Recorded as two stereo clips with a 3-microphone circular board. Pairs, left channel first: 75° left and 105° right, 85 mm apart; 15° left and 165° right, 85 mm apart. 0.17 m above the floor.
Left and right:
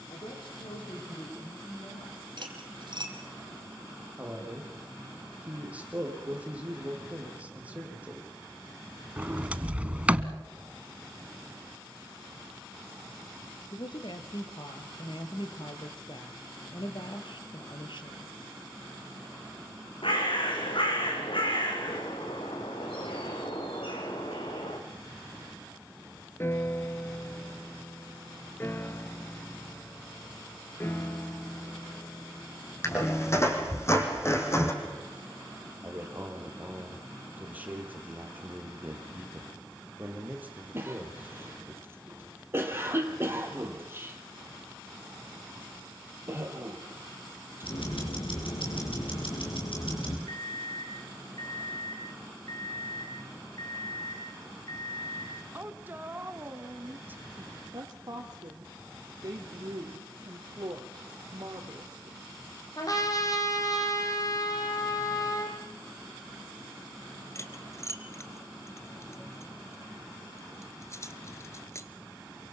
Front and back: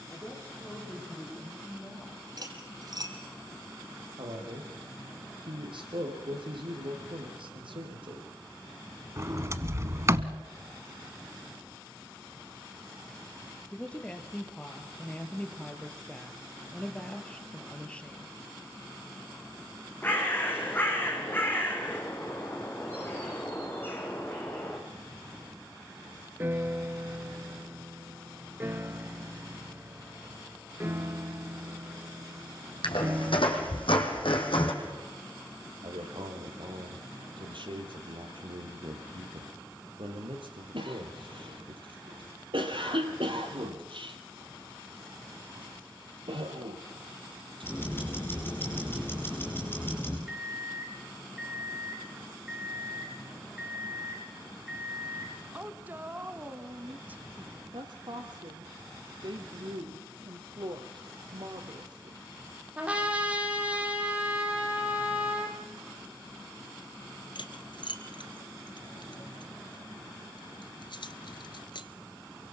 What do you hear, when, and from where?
0.1 s a woman speaking: 85° left, 7.5 m
2.4 s cutlery clinking: 130° right, 3 m
4.2 s a man speaking: straight behind, 7.5 m
9.2 s a sliding door: 165° right, 1.1 m
13.7 s a woman speaking: 90° left, 3.5 m
20.0 s a bird: 80° left, 5 m
26.4 s a piano: 135° left, 0.9 m
32.8 s a squeak: 15° left, 5 m
35.8 s a man speaking: 175° right, 5.5 m
40.7 s a cough: 165° right, 4.5 m
47.6 s ticking: 80° left, 6 m
50.3 s an alarm clock: 110° left, 9.5 m
55.5 s a woman speaking: 130° right, 1.2 m
57.7 s a woman speaking: 145° right, 4.5 m
62.8 s a trumpet: 120° left, 3.5 m
67.3 s cutlery clinking: 20° left, 1.6 m